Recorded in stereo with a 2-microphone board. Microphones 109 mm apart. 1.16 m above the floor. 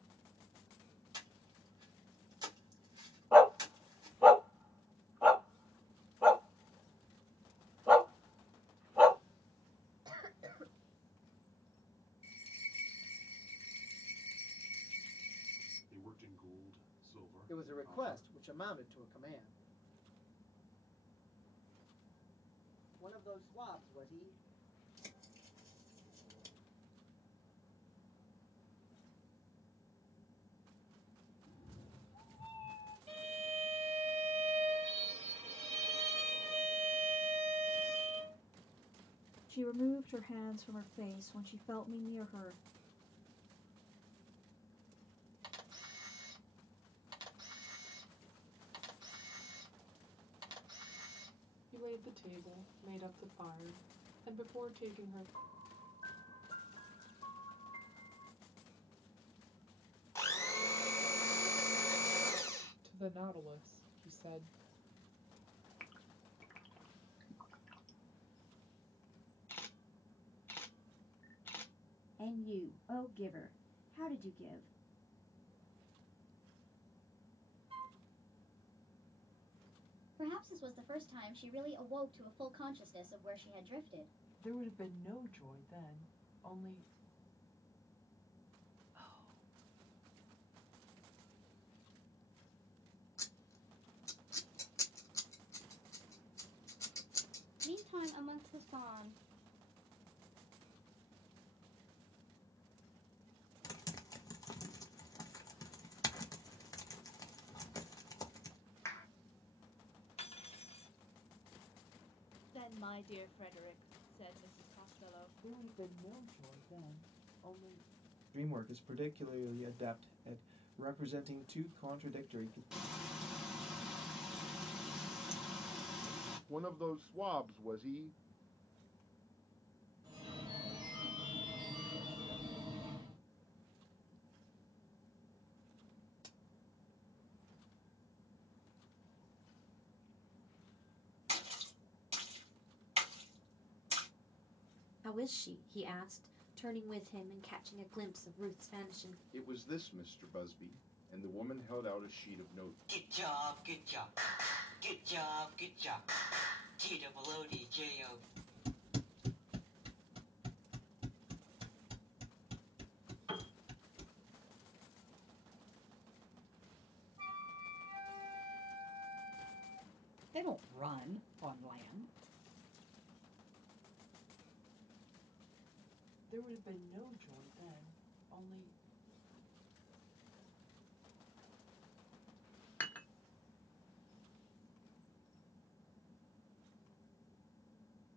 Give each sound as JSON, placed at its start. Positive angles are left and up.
{"t": 1.1, "sound": "breathing", "side_deg": -40, "distance_m": 1.5}
{"t": 3.3, "sound": "a dog barking", "side_deg": -10, "distance_m": 1.1}
{"t": 10.1, "sound": "a cough", "side_deg": -40, "distance_m": 0.8}
{"t": 12.2, "sound": "a bell", "side_deg": 65, "distance_m": 0.5}
{"t": 15.9, "sound": "a man speaking", "side_deg": -20, "distance_m": 2.0}
{"t": 17.5, "sound": "a man speaking", "side_deg": 35, "distance_m": 1.1}
{"t": 23.0, "sound": "a man speaking", "side_deg": 60, "distance_m": 1.0}
{"t": 25.0, "sound": "a bird", "side_deg": -30, "distance_m": 1.7}
{"t": 31.4, "sound": "a cat meowing", "side_deg": 55, "distance_m": 0.9}
{"t": 33.1, "sound": "a violin", "side_deg": -80, "distance_m": 1.1}
{"t": 39.5, "sound": "a woman speaking", "side_deg": 30, "distance_m": 0.5}
{"t": 45.4, "sound": "a camera shutter", "side_deg": -40, "distance_m": 1.0}
{"t": 51.7, "sound": "a woman speaking", "side_deg": -60, "distance_m": 1.4}
{"t": 55.3, "sound": "a piano", "side_deg": 60, "distance_m": 1.2}
{"t": 60.1, "sound": "a blender", "side_deg": 25, "distance_m": 0.7}
{"t": 62.8, "sound": "a woman speaking", "side_deg": -60, "distance_m": 0.8}
{"t": 65.8, "sound": "a gasp", "side_deg": 5, "distance_m": 0.7}
{"t": 69.5, "sound": "a camera shutter", "side_deg": 20, "distance_m": 0.6}
{"t": 72.2, "sound": "a woman speaking", "side_deg": 20, "distance_m": 1.4}
{"t": 77.7, "sound": "a flute", "side_deg": -60, "distance_m": 0.6}
{"t": 80.2, "sound": "a woman speaking", "side_deg": -50, "distance_m": 1.5}
{"t": 84.4, "sound": "a woman speaking", "side_deg": 15, "distance_m": 1.4}
{"t": 89.0, "sound": "whispering", "side_deg": -20, "distance_m": 0.5}
{"t": 93.2, "sound": "scissors", "side_deg": 30, "distance_m": 0.7}
{"t": 97.6, "sound": "a woman speaking", "side_deg": -75, "distance_m": 0.7}
{"t": 103.6, "sound": "typing on a keyboard", "side_deg": 35, "distance_m": 0.7}
{"t": 108.8, "sound": "a clap", "side_deg": 25, "distance_m": 1.1}
{"t": 110.2, "sound": "cutlery clinking", "side_deg": 75, "distance_m": 0.8}
{"t": 112.5, "sound": "a woman speaking", "side_deg": 65, "distance_m": 0.6}
{"t": 115.4, "sound": "a woman speaking", "side_deg": 60, "distance_m": 0.8}
{"t": 118.3, "sound": "a man speaking", "side_deg": -70, "distance_m": 0.9}
{"t": 122.7, "sound": "frying", "side_deg": -5, "distance_m": 1.2}
{"t": 126.5, "sound": "a man speaking", "side_deg": -10, "distance_m": 0.5}
{"t": 130.0, "sound": "a phone ringing", "side_deg": -40, "distance_m": 1.3}
{"t": 136.2, "sound": "a crack", "side_deg": -45, "distance_m": 1.3}
{"t": 141.3, "sound": "a splash", "side_deg": -75, "distance_m": 1.7}
{"t": 145.0, "sound": "a woman speaking", "side_deg": 0, "distance_m": 0.8}
{"t": 149.3, "sound": "a man speaking", "side_deg": 40, "distance_m": 1.0}
{"t": 152.9, "sound": "singing", "side_deg": -25, "distance_m": 2.0}
{"t": 157.2, "sound": "tape being pulled", "side_deg": -60, "distance_m": 1.7}
{"t": 163.3, "sound": "a piano", "side_deg": -45, "distance_m": 1.3}
{"t": 167.2, "sound": "a flute", "side_deg": -55, "distance_m": 1.4}
{"t": 170.3, "sound": "a woman speaking", "side_deg": -85, "distance_m": 0.5}
{"t": 176.3, "sound": "a woman speaking", "side_deg": -70, "distance_m": 1.9}
{"t": 182.8, "sound": "dishes clattering", "side_deg": 20, "distance_m": 0.8}